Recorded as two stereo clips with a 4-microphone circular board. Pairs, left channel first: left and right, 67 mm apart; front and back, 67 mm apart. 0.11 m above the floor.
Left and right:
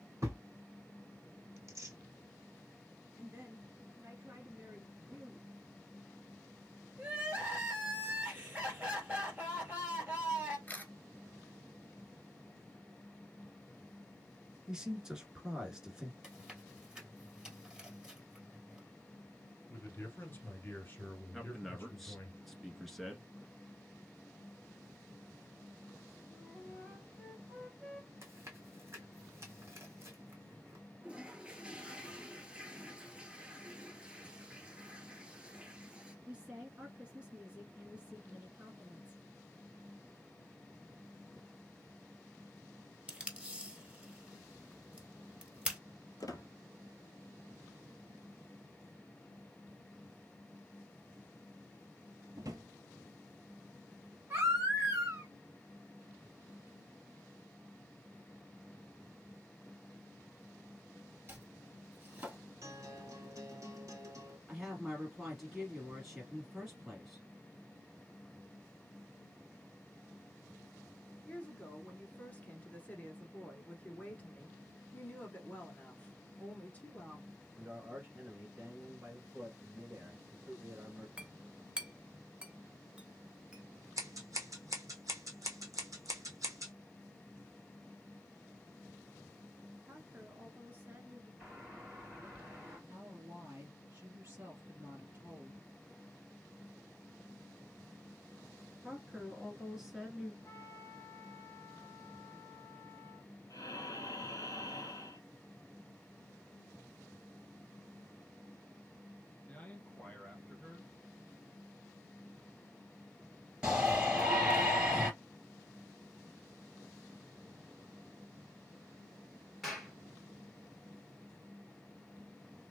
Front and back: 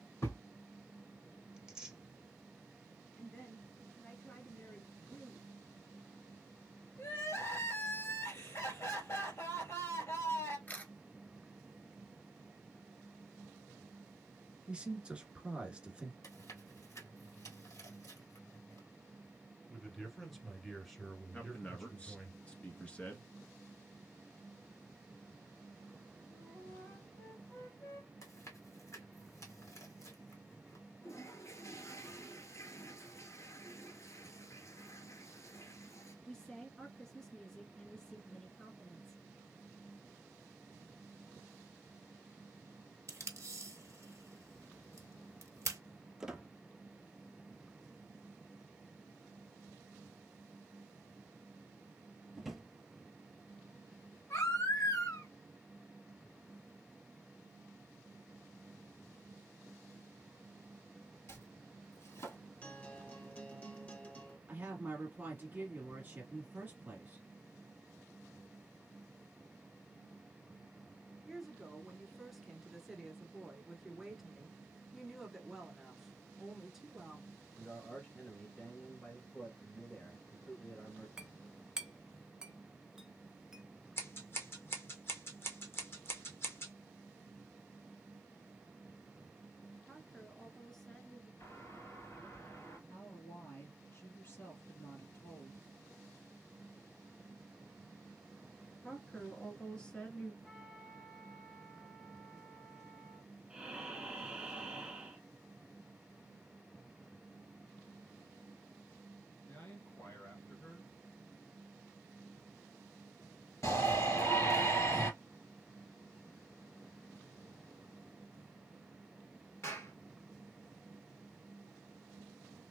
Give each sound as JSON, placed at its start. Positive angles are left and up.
{"t": 0.2, "sound": "a thud", "azimuth_deg": -45, "distance_m": 1.4}
{"t": 1.6, "sound": "tearing paper", "azimuth_deg": -110, "distance_m": 1.2}
{"t": 3.2, "sound": "a woman speaking", "azimuth_deg": -60, "distance_m": 1.7}
{"t": 7.0, "sound": "crying", "azimuth_deg": -30, "distance_m": 2.5}
{"t": 10.7, "sound": "a camera shutter", "azimuth_deg": 45, "distance_m": 0.8}
{"t": 14.7, "sound": "a man speaking", "azimuth_deg": -150, "distance_m": 1.1}
{"t": 16.2, "sound": "chewing", "azimuth_deg": -15, "distance_m": 2.5}
{"t": 19.7, "sound": "a man speaking", "azimuth_deg": 85, "distance_m": 1.3}
{"t": 21.3, "sound": "a man speaking", "azimuth_deg": 10, "distance_m": 1.1}
{"t": 26.3, "sound": "a flute", "azimuth_deg": 0, "distance_m": 2.5}
{"t": 28.2, "sound": "chewing", "azimuth_deg": -40, "distance_m": 1.3}
{"t": 31.0, "sound": "a toilet flushing", "azimuth_deg": -20, "distance_m": 0.7}
{"t": 36.2, "sound": "a woman speaking", "azimuth_deg": -55, "distance_m": 1.1}
{"t": 43.1, "sound": "tape being pulled", "azimuth_deg": -155, "distance_m": 1.0}
{"t": 46.2, "sound": "a squeak", "azimuth_deg": 100, "distance_m": 0.7}
{"t": 52.4, "sound": "a drawer", "azimuth_deg": -95, "distance_m": 1.1}
{"t": 54.3, "sound": "a baby crying", "azimuth_deg": -40, "distance_m": 2.0}
{"t": 61.3, "sound": "chopping", "azimuth_deg": -35, "distance_m": 2.5}
{"t": 62.6, "sound": "a guitar", "azimuth_deg": -65, "distance_m": 1.2}
{"t": 64.5, "sound": "a woman speaking", "azimuth_deg": -175, "distance_m": 1.6}
{"t": 71.2, "sound": "a woman speaking", "azimuth_deg": 95, "distance_m": 1.1}
{"t": 77.6, "sound": "a man speaking", "azimuth_deg": -50, "distance_m": 1.7}
{"t": 81.2, "sound": "a clink", "azimuth_deg": -125, "distance_m": 0.7}
{"t": 84.0, "sound": "scissors", "azimuth_deg": -50, "distance_m": 1.1}
{"t": 89.9, "sound": "a woman speaking", "azimuth_deg": -75, "distance_m": 1.3}
{"t": 91.4, "sound": "a doorbell", "azimuth_deg": -10, "distance_m": 2.5}
{"t": 92.9, "sound": "a woman speaking", "azimuth_deg": -45, "distance_m": 2.5}
{"t": 98.8, "sound": "a woman speaking", "azimuth_deg": -30, "distance_m": 1.7}
{"t": 100.4, "sound": "a trumpet", "azimuth_deg": 85, "distance_m": 1.3}
{"t": 103.5, "sound": "breathing", "azimuth_deg": 105, "distance_m": 0.9}
{"t": 109.5, "sound": "a man speaking", "azimuth_deg": 25, "distance_m": 1.8}
{"t": 113.6, "sound": "a shout", "azimuth_deg": -15, "distance_m": 2.5}
{"t": 119.6, "sound": "a clap", "azimuth_deg": 0, "distance_m": 1.9}